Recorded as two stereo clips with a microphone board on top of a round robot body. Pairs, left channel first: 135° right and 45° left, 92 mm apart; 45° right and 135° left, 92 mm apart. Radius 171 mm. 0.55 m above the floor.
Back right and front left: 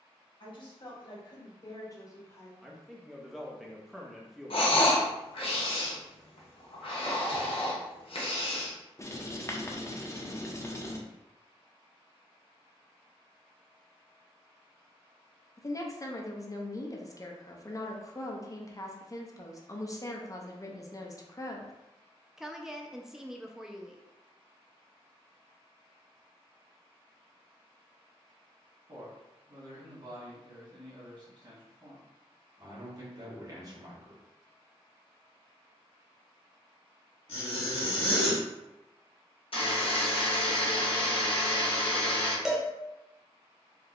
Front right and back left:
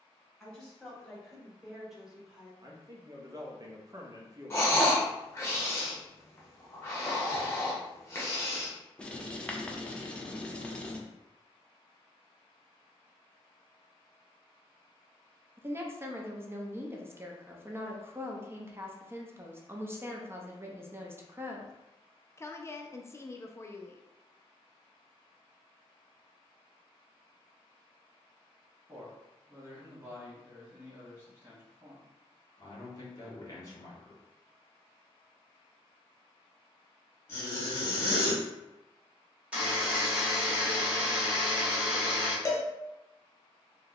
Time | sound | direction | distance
0.4 | a woman speaking | 130° right | 2.0 m
2.6 | a man speaking | 135° left | 0.8 m
4.5 | breathing | 110° right | 1.1 m
9.0 | writing | 115° right | 0.8 m
15.6 | a woman speaking | 170° right | 0.8 m
22.4 | a woman speaking | 35° right | 0.6 m
28.9 | a man speaking | 65° left | 1.9 m
32.6 | a man speaking | 5° left | 1.9 m
37.3 | a zipper | 110° right | 0.6 m
39.5 | a buzzer | 145° right | 1.7 m
42.5 | a cowbell | 35° right | 1.1 m